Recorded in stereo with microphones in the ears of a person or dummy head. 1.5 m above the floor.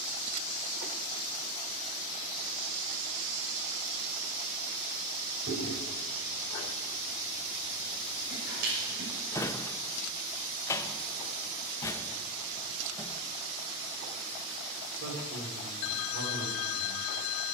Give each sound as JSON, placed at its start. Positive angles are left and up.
{"t": 5.5, "sound": "chewing", "side_deg": -65, "distance_m": 7.0}
{"t": 9.3, "sound": "a drawer", "side_deg": 15, "distance_m": 0.8}
{"t": 14.9, "sound": "a man speaking", "side_deg": -65, "distance_m": 6.0}